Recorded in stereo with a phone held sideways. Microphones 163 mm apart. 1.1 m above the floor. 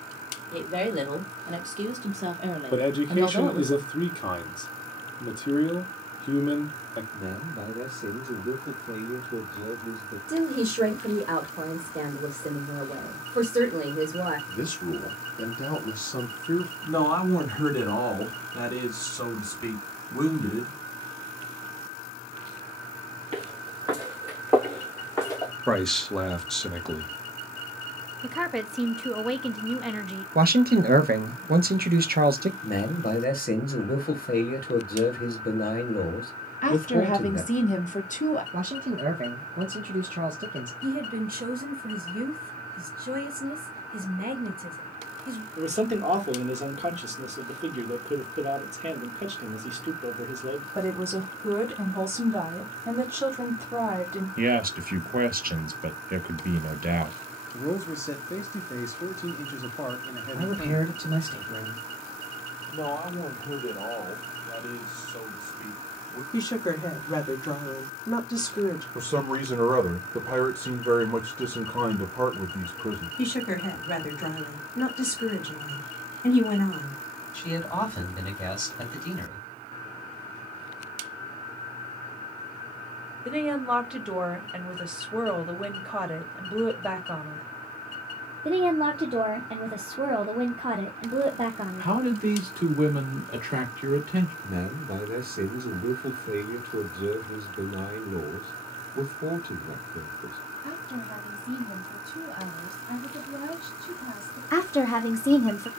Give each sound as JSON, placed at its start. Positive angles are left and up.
{"t": 0.5, "sound": "a woman speaking", "side_deg": -50, "distance_m": 1.7}
{"t": 2.7, "sound": "a man speaking", "side_deg": 25, "distance_m": 0.7}
{"t": 7.1, "sound": "a man speaking", "side_deg": -40, "distance_m": 1.2}
{"t": 10.3, "sound": "a woman speaking", "side_deg": -55, "distance_m": 1.7}
{"t": 14.5, "sound": "a man speaking", "side_deg": 55, "distance_m": 1.2}
{"t": 16.8, "sound": "a man speaking", "side_deg": 20, "distance_m": 1.9}
{"t": 23.3, "sound": "footsteps", "side_deg": -40, "distance_m": 1.5}
{"t": 25.7, "sound": "a man speaking", "side_deg": 5, "distance_m": 0.6}
{"t": 28.2, "sound": "a woman speaking", "side_deg": 0, "distance_m": 0.5}
{"t": 30.4, "sound": "a man speaking", "side_deg": -70, "distance_m": 0.6}
{"t": 32.6, "sound": "a man speaking", "side_deg": 60, "distance_m": 0.9}
{"t": 36.6, "sound": "a woman speaking", "side_deg": 50, "distance_m": 0.8}
{"t": 38.5, "sound": "a man speaking", "side_deg": -55, "distance_m": 0.7}
{"t": 40.8, "sound": "a woman speaking", "side_deg": -65, "distance_m": 1.2}
{"t": 45.6, "sound": "a man speaking", "side_deg": -45, "distance_m": 1.1}
{"t": 50.8, "sound": "a woman speaking", "side_deg": -15, "distance_m": 1.0}
{"t": 54.4, "sound": "a man speaking", "side_deg": -60, "distance_m": 0.5}
{"t": 57.5, "sound": "a man speaking", "side_deg": 15, "distance_m": 0.7}
{"t": 60.4, "sound": "a man speaking", "side_deg": -35, "distance_m": 1.8}
{"t": 62.7, "sound": "a man speaking", "side_deg": 50, "distance_m": 1.5}
{"t": 66.3, "sound": "a woman speaking", "side_deg": 25, "distance_m": 1.0}
{"t": 69.0, "sound": "a man speaking", "side_deg": -20, "distance_m": 0.8}
{"t": 73.2, "sound": "a woman speaking", "side_deg": 55, "distance_m": 1.7}
{"t": 77.3, "sound": "a man speaking", "side_deg": 25, "distance_m": 1.8}
{"t": 83.2, "sound": "a woman speaking", "side_deg": -5, "distance_m": 1.1}
{"t": 88.5, "sound": "a woman speaking", "side_deg": -35, "distance_m": 0.6}
{"t": 91.8, "sound": "a man speaking", "side_deg": -60, "distance_m": 1.7}
{"t": 94.4, "sound": "a man speaking", "side_deg": -70, "distance_m": 0.9}
{"t": 100.6, "sound": "a woman speaking", "side_deg": -35, "distance_m": 2.0}
{"t": 104.5, "sound": "a woman speaking", "side_deg": 15, "distance_m": 0.6}